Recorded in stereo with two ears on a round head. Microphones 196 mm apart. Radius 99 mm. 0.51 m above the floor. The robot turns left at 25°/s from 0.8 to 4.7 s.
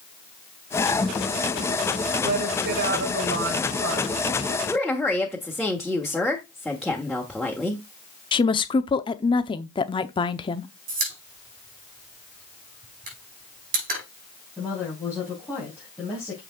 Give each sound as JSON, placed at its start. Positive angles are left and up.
{"t": 2.2, "sound": "a woman speaking", "azimuth_deg": -40, "distance_m": 2.0}
{"t": 4.7, "sound": "a woman speaking", "side_deg": 0, "distance_m": 1.3}
{"t": 8.3, "sound": "a woman speaking", "side_deg": 25, "distance_m": 0.7}
{"t": 10.9, "sound": "a pop", "side_deg": -40, "distance_m": 5.0}
{"t": 14.6, "sound": "a woman speaking", "side_deg": 10, "distance_m": 4.0}